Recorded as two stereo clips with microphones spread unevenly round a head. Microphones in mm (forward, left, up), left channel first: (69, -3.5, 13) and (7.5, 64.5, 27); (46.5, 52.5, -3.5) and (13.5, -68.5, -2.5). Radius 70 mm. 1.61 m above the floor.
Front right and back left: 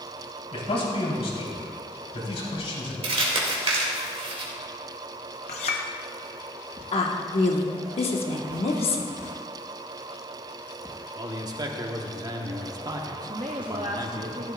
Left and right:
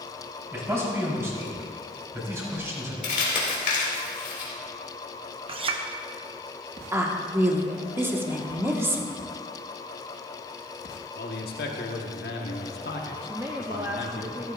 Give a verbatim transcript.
It must be understood that these questions are... Ah, really? This is magnificent. Well, the inspector was examining his pockets. May as well ask you if we can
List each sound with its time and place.
0.5 s a man speaking: 35° right, 4 m
3.0 s crumpling: 115° left, 2.5 m
5.5 s a clink: 65° right, 0.9 m
6.9 s a woman speaking: 35° right, 1.5 m
11.2 s a man speaking: 85° left, 1.3 m
13.3 s a woman speaking: 175° right, 0.6 m